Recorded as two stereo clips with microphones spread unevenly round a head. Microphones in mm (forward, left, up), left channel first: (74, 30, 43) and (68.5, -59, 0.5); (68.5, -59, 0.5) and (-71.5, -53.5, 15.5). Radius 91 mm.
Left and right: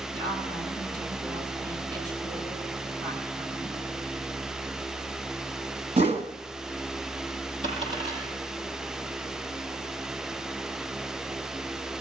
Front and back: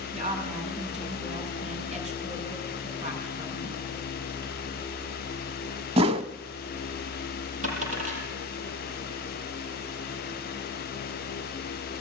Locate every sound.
0.1 s a woman speaking: 140° right, 7.5 m
6.0 s a whoosh: 160° right, 1.1 m
7.6 s a dropped coin: 145° right, 7.5 m